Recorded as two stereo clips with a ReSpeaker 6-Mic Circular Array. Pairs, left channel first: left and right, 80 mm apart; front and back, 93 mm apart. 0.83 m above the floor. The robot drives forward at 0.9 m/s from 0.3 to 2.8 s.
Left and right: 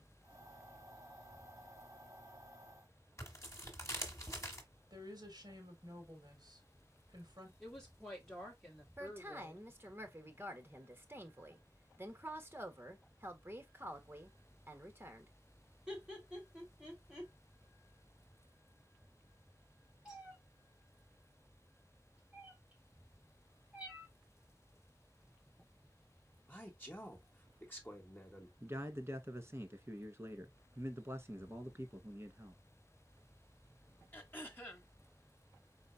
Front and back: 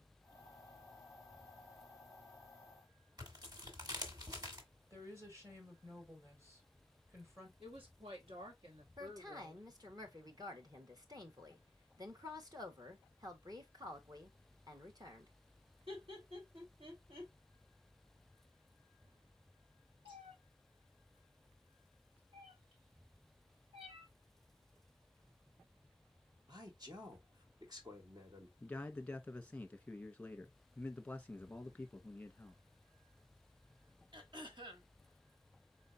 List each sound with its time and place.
3.2 s tearing paper: 140° left, 1.3 m
4.9 s a woman speaking: 125° right, 2.5 m
7.6 s a woman speaking: 175° left, 1.6 m
9.0 s a woman speaking: 145° right, 1.3 m
15.9 s laughter: 175° right, 3 m
20.1 s a cat meowing: 170° right, 3 m
26.5 s a man speaking: 155° left, 1.4 m
28.6 s a man speaking: 70° right, 1.0 m
34.1 s throat clearing: 150° left, 1.1 m